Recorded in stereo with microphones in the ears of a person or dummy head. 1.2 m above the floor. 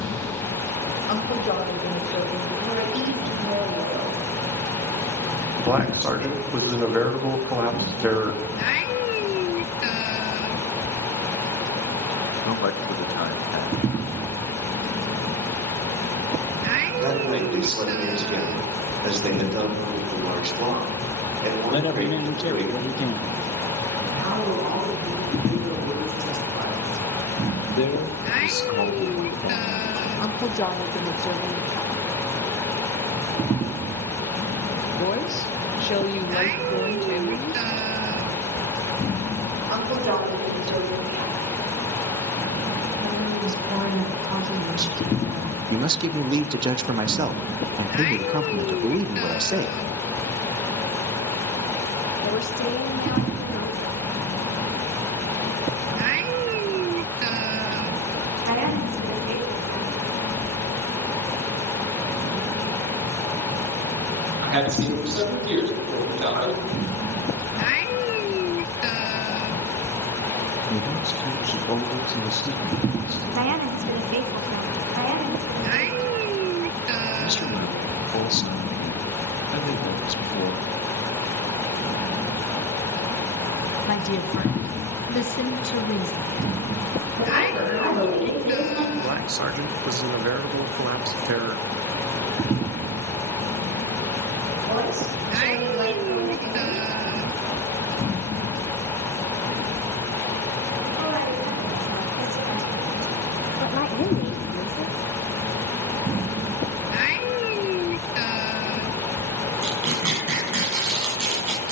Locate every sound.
1.1 s a woman speaking: 45° left (ahead or behind), 2 m
2.6 s a woman speaking: 35° right (ahead or behind), 3 m
5.6 s a man speaking: 5° right (ahead or behind), 2 m
12.4 s a man speaking: 75° left (ahead or behind), 1.2 m
17.0 s a man speaking: 35° right (ahead or behind), 3 m
21.7 s a man speaking: 20° left (ahead or behind), 0.6 m
24.0 s a man speaking: 70° right (ahead or behind), 5.5 m
27.8 s a man speaking: 75° left (ahead or behind), 1.1 m
30.2 s a woman speaking: 15° left (ahead or behind), 0.7 m
35.0 s a woman speaking: 45° left (ahead or behind), 0.9 m
39.7 s a woman speaking: 65° right (ahead or behind), 5.5 m
43.0 s a woman speaking: 25° right (ahead or behind), 3.5 m
45.7 s a man speaking: 15° right (ahead or behind), 0.6 m
52.2 s a woman speaking: 60° left (ahead or behind), 1.3 m
58.5 s a woman speaking: 75° right (ahead or behind), 3.5 m
64.4 s a man speaking: 65° right (ahead or behind), 6 m
70.7 s a man speaking: 15° left (ahead or behind), 1.1 m
73.3 s a woman speaking: 85° right, 1.0 m
75.0 s a woman speaking: 65° right (ahead or behind), 3 m
77.2 s a man speaking: 60° left (ahead or behind), 1.3 m
83.8 s a woman speaking: 60° left (ahead or behind), 1.1 m
87.2 s a woman speaking: 75° right (ahead or behind), 8 m
89.0 s a man speaking: 60° right (ahead or behind), 0.6 m
94.7 s a woman speaking: 65° right (ahead or behind), 6.5 m
100.8 s a woman speaking: 85° right, 4 m
103.6 s a woman speaking: 50° left (ahead or behind), 0.6 m
109.6 s tearing paper: 85° right, 6.5 m